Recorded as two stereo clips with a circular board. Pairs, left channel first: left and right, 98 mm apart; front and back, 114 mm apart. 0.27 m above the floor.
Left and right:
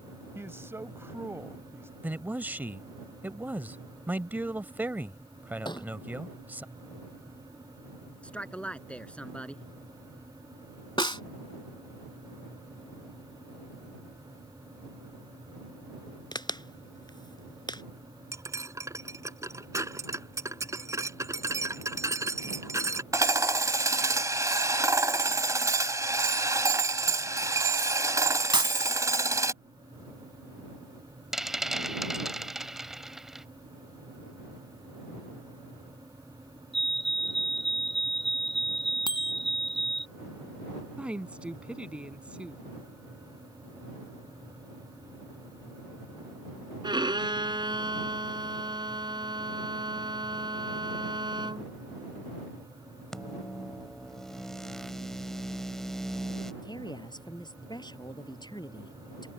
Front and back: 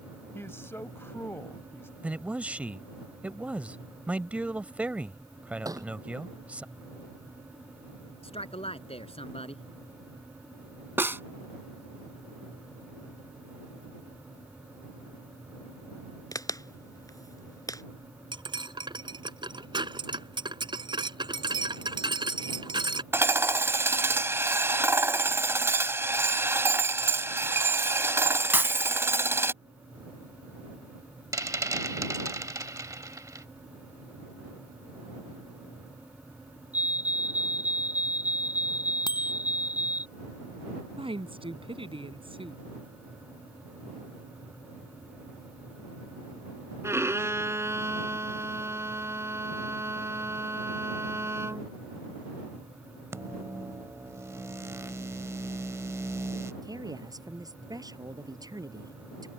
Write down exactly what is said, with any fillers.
He is so cruel. He's... Then it was she. It was. My dear little fairy, cried out Pinocchio. So Strike a light there, somebody. Fine stupidity ensued. Carry us from this threshold of eternity to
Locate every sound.
0.3 s a man speaking: 50° right
2.0 s a man speaking: 125° right
5.7 s a thud: 125° left
8.2 s a man speaking: 15° left
11.0 s a snare drum: 110° left
16.3 s a crack: 55° left
18.3 s cutlery clinking: 145° right
23.1 s hammering: 125° right
28.5 s breaking glass: 110° right
31.3 s a rattle: 170° right
36.7 s a fire alarm: 105° right
39.1 s a bicycle bell: 50° left
41.0 s a woman speaking: 165° right
46.8 s a violin: 120° right
53.1 s a microwave: 170° left
56.6 s a woman speaking: 125° left